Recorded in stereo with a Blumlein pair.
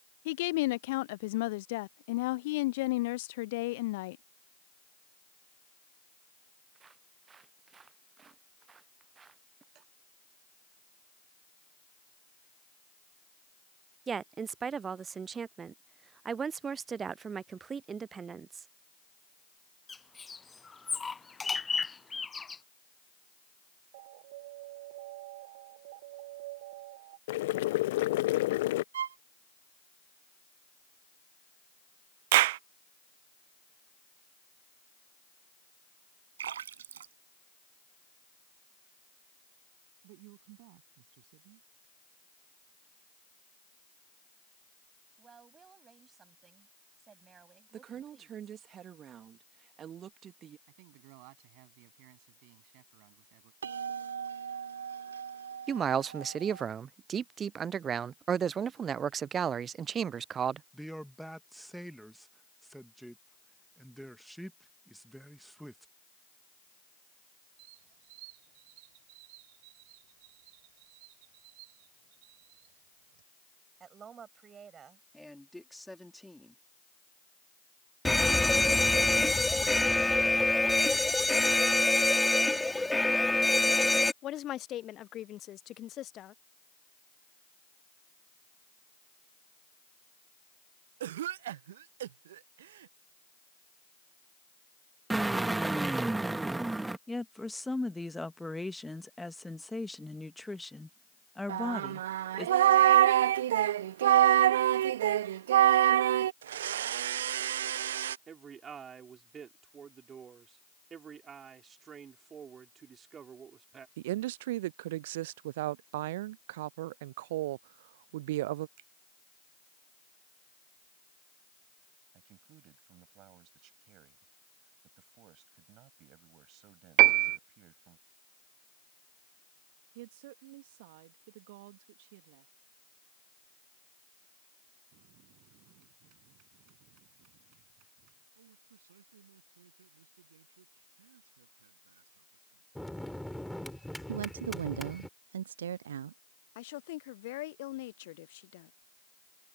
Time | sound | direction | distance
0.2 | a woman speaking | 50° left | ?
6.8 | footsteps | 20° right | ?
9.8 | dripping | 35° right | ?
14.1 | a woman speaking | 20° right | ?
19.9 | a bird | 10° left | ?
23.9 | an alarm | 50° right | ?
27.3 | boiling | 55° left | ?
28.9 | a violin | 65° right | ?
32.3 | a clap | 50° right | ?
36.4 | a splash | 60° right | ?
40.0 | a woman speaking | 45° right | ?
45.2 | a woman speaking | 20° right | ?
47.7 | a woman speaking | 30° right | ?
50.7 | a man speaking | 45° right | ?
53.6 | a bell | 65° right | ?
55.7 | a man speaking | 25° right | ?
60.7 | a man speaking | 5° right | ?
67.6 | a squeak | 45° right | ?
73.8 | a woman speaking | 25° right | ?
75.1 | a man speaking | straight ahead | ?
78.0 | a fire alarm | 5° left | ?
84.2 | a woman speaking | 30° left | ?
91.0 | a cough | 60° right | ?
95.1 | a drill | 10° right | ?
97.1 | a woman speaking | 5° left | ?
101.5 | singing | 60° right | ?
106.4 | a blender | 60° right | ?
108.3 | a man speaking | 25° right | ?
114.0 | a woman speaking | 55° right | ?
118.8 | a finger snap | 50° right | ?
122.1 | a man speaking | 40° right | ?
127.0 | a piano | 40° right | ?
129.9 | a woman speaking | 50° right | ?
134.9 | a bell | 40° right | ?
138.3 | a man speaking | 65° right | ?
142.8 | a bell | straight ahead | ?
144.1 | a woman speaking | 65° right | ?
146.6 | a woman speaking | 55° left | ?